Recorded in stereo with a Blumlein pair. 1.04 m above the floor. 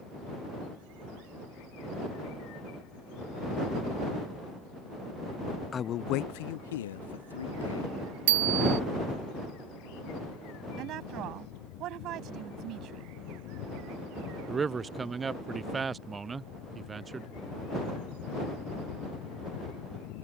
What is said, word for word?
I will wait for you here for three. And after all, what have I to do with Dmitri? The river's coming up pretty fast, Mona, he ventured.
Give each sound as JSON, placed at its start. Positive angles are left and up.
{"t": 5.7, "sound": "a man speaking", "azimuth_deg": 15}
{"t": 8.3, "sound": "a bicycle bell", "azimuth_deg": -55}
{"t": 10.8, "sound": "a woman speaking", "azimuth_deg": -35}
{"t": 14.5, "sound": "a man speaking", "azimuth_deg": -15}